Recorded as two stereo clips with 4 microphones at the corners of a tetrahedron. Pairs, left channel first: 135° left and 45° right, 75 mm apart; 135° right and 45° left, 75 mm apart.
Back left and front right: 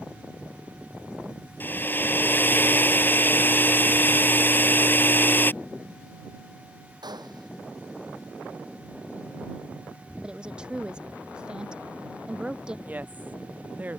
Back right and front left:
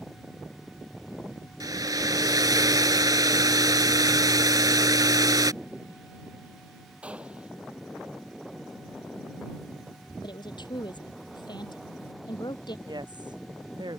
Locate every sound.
1.6 s a hair dryer: 75° left
7.0 s a gunshot: 30° right
10.2 s a woman speaking: 120° right
12.9 s a woman speaking: 25° left